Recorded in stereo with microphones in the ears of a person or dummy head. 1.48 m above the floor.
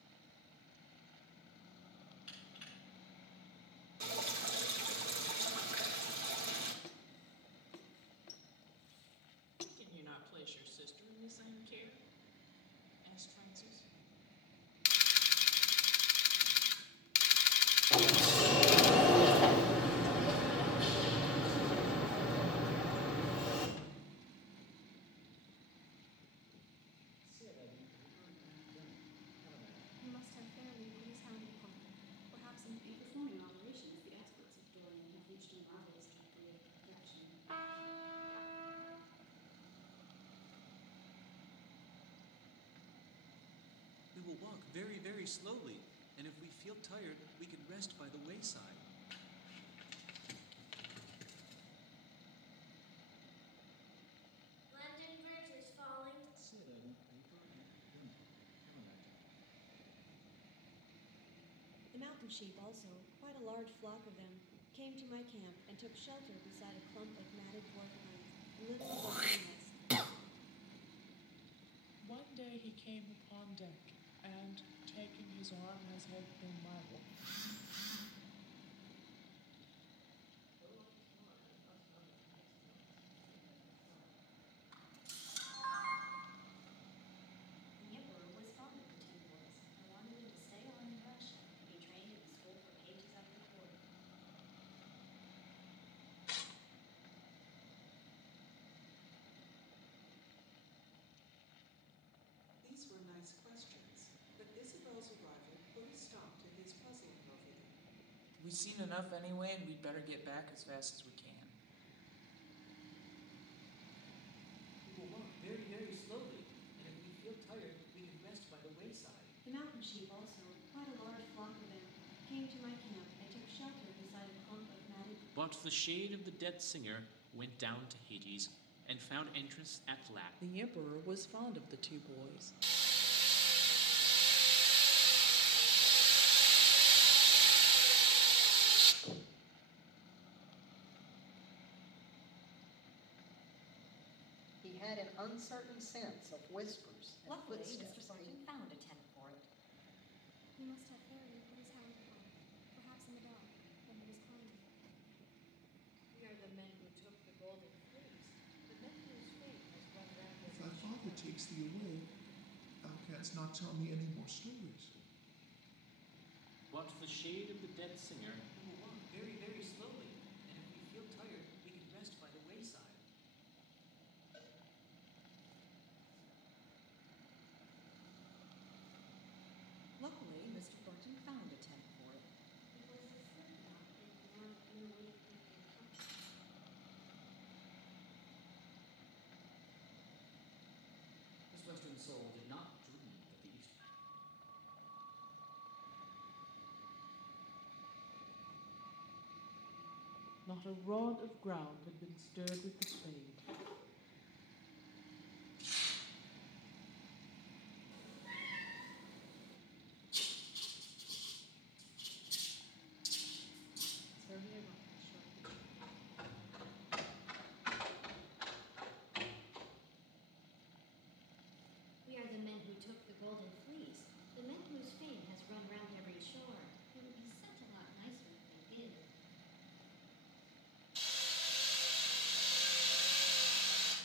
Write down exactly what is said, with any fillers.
Can you not place your sister in the same care? Asked Francis. We will walk very, very slowly, and if we feel tired, we can rest by the wayside. London Bridge is falling. Sit on paper and The mountain sheep also, quite a large flock of them, came to my camp and took shelter beside a clump of matted dwarf pines, little above the nest. One day he came upon deck, and, taking his arm as had been marble. The emperor was fond of the two boys and wanted them to stay on in Russia and be trained in the school for pages at the court. These were nice questions, but Isabel's arrival put a stop to his puzzling over them. We've seen enough anyway, and we'd better get back as fast as we can. We will walk very, very slowly, and if we feel tired, we can rest by the wayside. The mountain sheep also, quite a large flock of them, came to my camp and took shelter beside a clump of matted... But the shade of the dead singer went down to Hades and found entrance at last. The emperor was fond of the two boys. He had an uncertain sense of whispers and Luckily, footsteps. Mister Barton found a tent for it. He must have ferried his hound upon, perhaps in the dark, when he was climbing. We are the men who took the golden fleece, the men whose fate has run round. If thy father takes thee away, thou canst not tell me any more stories. But the shade of the dead singer will walk very, very slowly, and if we feel tired, we can rest by the wayside. Luckily, Mister Barton found a tent for it. It was a slip-knot and warm and weight and comfort. This Western soul did not dream of the Eastern. Not a rod of ground had been stirred with the spade. We are the men who took the golden fleece, the men whose fame has run round every shore. It would be such a lot nicer if they did.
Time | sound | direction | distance
2.3 | crushing | 5° right (ahead or behind) | 5 m
4.0 | dripping | 45° right (ahead or behind) | 1.0 m
6.8 | a squeak | 40° left (ahead or behind) | 0.9 m
9.8 | a woman speaking | 80° right | 1.9 m
14.8 | a camera shutter | 50° left (ahead or behind) | 0.6 m
17.9 | a sliding door | centre (ahead or behind) | 1.7 m
23.8 | a snare drum | 45° left (ahead or behind) | 1.1 m
27.2 | a man speaking | 5° right (ahead or behind) | 5.5 m
30.0 | a woman speaking | 5° right (ahead or behind) | 2.0 m
32.8 | a woman speaking | 85° right | 3.5 m
37.5 | a trumpet | 35° right (ahead or behind) | 0.8 m
44.1 | a man speaking | 65° right (ahead or behind) | 0.7 m
49.1 | crumpling | 35° left (ahead or behind) | 0.8 m
54.7 | singing | 80° right | 3.5 m
56.4 | a man speaking | 75° right (ahead or behind) | 2.5 m
61.9 | a woman speaking | 35° right (ahead or behind) | 0.9 m
68.8 | throat clearing | 5° right (ahead or behind) | 0.6 m
72.0 | a woman speaking | 45° left (ahead or behind) | 0.8 m
77.1 | a phone buzzing | 65° right (ahead or behind) | 2 m
80.6 | a man speaking | 45° right (ahead or behind) | 5.5 m
84.7 | a camera shutter | 85° right | 4 m
87.8 | a woman speaking | 5° left (ahead or behind) | 4 m
96.3 | tearing paper | 60° left (ahead or behind) | 0.7 m
102.6 | a woman speaking | 65° right (ahead or behind) | 4 m
108.4 | a woman speaking | 75° right (ahead or behind) | 0.9 m
114.9 | a man speaking | 10° right (ahead or behind) | 5.5 m
119.5 | a woman speaking | 10° left (ahead or behind) | 3 m
125.3 | a man speaking | 65° right (ahead or behind) | 0.6 m
130.4 | a woman speaking | 45° right (ahead or behind) | 0.6 m
132.6 | hammering | 30° right (ahead or behind) | 0.5 m
139.0 | knocking | 15° left (ahead or behind) | 0.5 m
144.6 | a woman speaking | 5° left (ahead or behind) | 1.3 m
147.3 | a woman speaking | 10° left (ahead or behind) | 2.5 m
150.6 | a woman speaking | 35° right (ahead or behind) | 1.7 m
156.1 | a woman speaking | 10° right (ahead or behind) | 2.5 m
160.5 | a man speaking | 65° right (ahead or behind) | 1.4 m
166.7 | a man speaking | 25° right (ahead or behind) | 1.9 m
168.6 | a man speaking | 5° right (ahead or behind) | 2.5 m
174.3 | a cowbell | 10° left (ahead or behind) | 4 m
180.0 | a woman speaking | 75° right (ahead or behind) | 0.8 m
182.7 | a woman speaking | 10° right (ahead or behind) | 4 m
185.9 | cutlery clinking | 50° right (ahead or behind) | 1.5 m
191.5 | a man speaking | 85° right | 1.8 m
193.8 | a flute | 45° right (ahead or behind) | 2.5 m
200.5 | a woman speaking | 15° left (ahead or behind) | 0.5 m
202.5 | a drawer | 35° left (ahead or behind) | 1.5 m
205.6 | tearing paper | 75° right (ahead or behind) | 4.5 m
207.9 | a cat meowing | 50° right (ahead or behind) | 1.6 m
210.1 | writing | 15° left (ahead or behind) | 4.5 m
214.1 | a woman speaking | 15° right (ahead or behind) | 2.0 m
215.4 | running footsteps | 10° right (ahead or behind) | 5.5 m
222.1 | a woman speaking | 85° right | 1.5 m
226.9 | a woman speaking | 45° right (ahead or behind) | 3 m
230.9 | hammering | 35° right (ahead or behind) | 3.5 m